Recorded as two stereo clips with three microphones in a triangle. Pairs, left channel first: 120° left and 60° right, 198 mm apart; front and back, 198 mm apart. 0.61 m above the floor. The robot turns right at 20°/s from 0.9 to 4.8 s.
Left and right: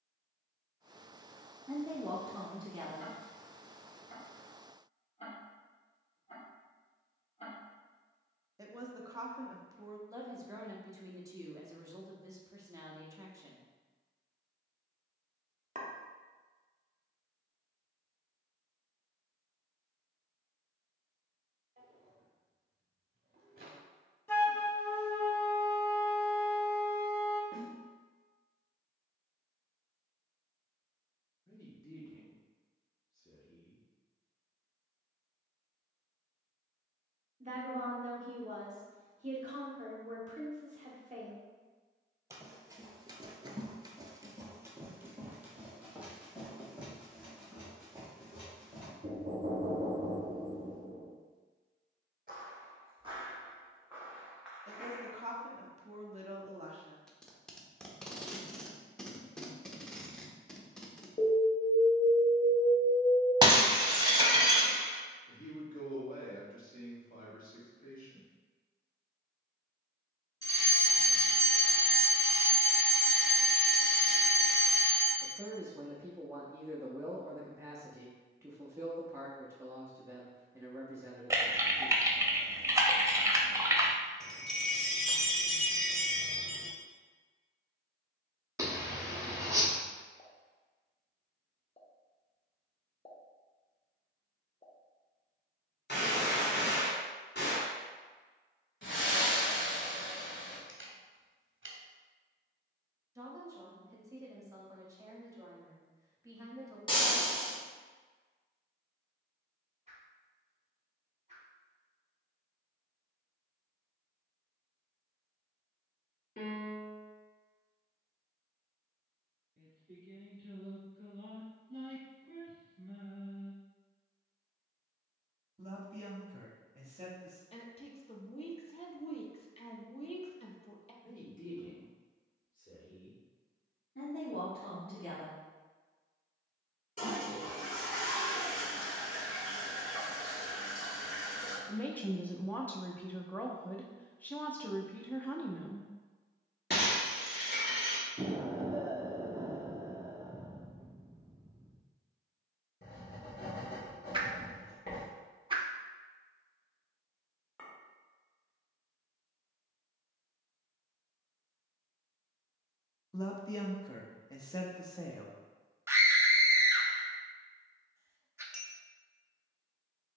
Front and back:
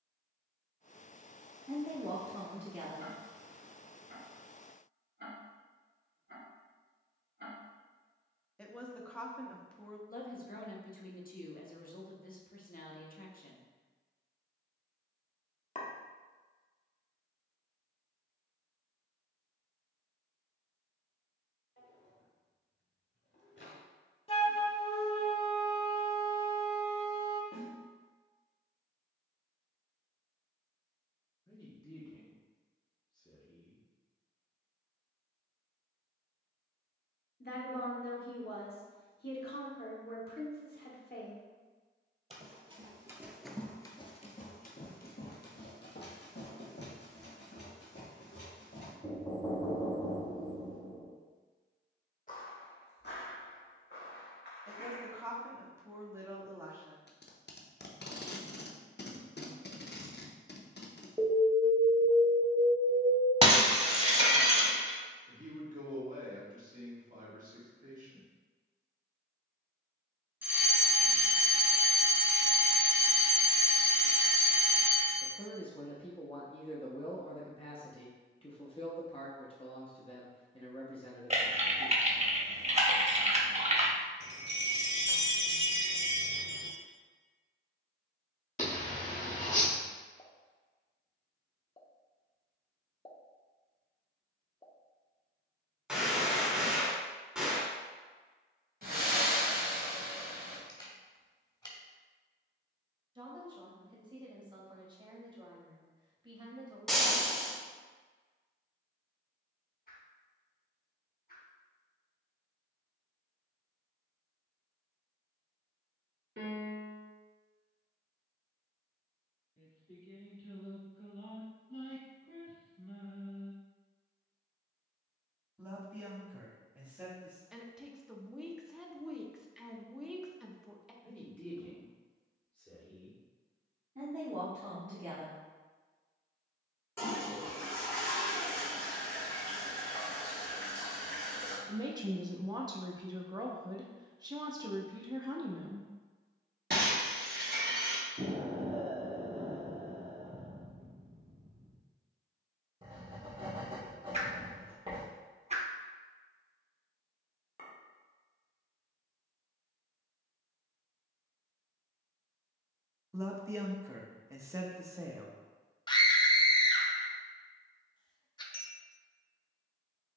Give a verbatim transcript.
and they walked home together. It was the coffin of poor. Love has grown up between the two as a result of this personality attraction. "Very dating," said he. Vagabond though he was, he had conquered where princes had failed. It was the coffin of poor little Elisha. He would go away after seeing five or six patients. The third is when the people want neither the will or the capacity to fulfill the part which belongs to them in a representative constitution. Jean Valjean had seated himself on a chair in the drawing room, behind the door. It's beginning to look a lot like Christmas. Blood be on the curtain. I set this. And it takes them weeks and weeks and weeks and forever. "Very dating," said he. And they walked home together. The matron doesn't want to repeat her girlhood. She wants to repeat her honeymoon. Blood be on the curtain. I set the sail.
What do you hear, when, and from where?
1.7 s a woman speaking: 120° right, 0.7 m; by 3.1 s 95° right, 0.7 m
3.0 s ticking: 140° left, 1.4 m; by 7.6 s 175° left, 1.4 m
8.6 s a woman speaking: 70° right, 0.5 m
10.1 s a woman speaking: 5° left, 0.7 m
15.8 s a clink: 30° right, 0.8 m
21.8 s a drawer: 20° right, 1.2 m
24.3 s a flute: 50° left, 0.5 m
27.5 s a snare drum: 150° right, 1.5 m
31.5 s a man speaking: 60° left, 1.0 m
37.4 s a woman speaking: 15° right, 1.1 m
42.3 s running footsteps: 135° right, 0.9 m; by 48.9 s 25° left, 3 m
49.0 s knocking: 60° right, 1.0 m
52.3 s footsteps: 35° right, 1.0 m; by 55.2 s 35° left, 2.5 m
54.7 s a woman speaking: 110° right, 0.9 m
57.1 s tape being pulled: 35° left, 0.6 m
61.2 s an alarm: 115° left, 0.8 m
63.4 s breaking glass: 130° right, 0.8 m
65.3 s a man speaking: 150° left, 1.5 m
70.4 s a fire alarm: 120° left, 1.5 m
75.2 s a man speaking: straight ahead, 0.6 m
81.3 s typing on a keyboard: 135° right, 0.5 m
84.2 s a chime: 150° right, 0.8 m
88.6 s a zipper: straight ahead, 1.1 m
90.2 s a pop: 65° left, 0.6 m
95.9 s a gunshot: 95° left, 1.6 m
98.8 s breathing: 140° left, 1.2 m
100.7 s a camera shutter: 70° right, 0.7 m
103.2 s a woman speaking: 125° right, 1.0 m
106.9 s frying: 85° left, 1.2 m
109.9 s a whoosh: 20° right, 1.2 m
116.4 s a piano: 160° left, 1.5 m
119.6 s singing: 35° right, 1.4 m
125.6 s a man speaking: 105° right, 0.9 m
127.5 s a woman speaking: 95° left, 0.7 m
131.0 s a man speaking: 80° left, 1.7 m
133.9 s a woman speaking: 135° left, 1.2 m
137.0 s a toilet flushing: 75° left, 1.9 m
141.7 s a woman speaking: 175° right, 0.6 m
146.7 s breaking glass: 150° left, 1.6 m
148.2 s an explosion: 135° right, 0.5 m
152.8 s writing: 120° left, 1.4 m
154.1 s a whoosh: 130° right, 0.5 m
157.6 s a clink: 40° left, 1.0 m
163.1 s a man speaking: 135° left, 0.5 m
165.9 s a scream: 10° right, 0.5 m
168.5 s a clink: 145° right, 0.8 m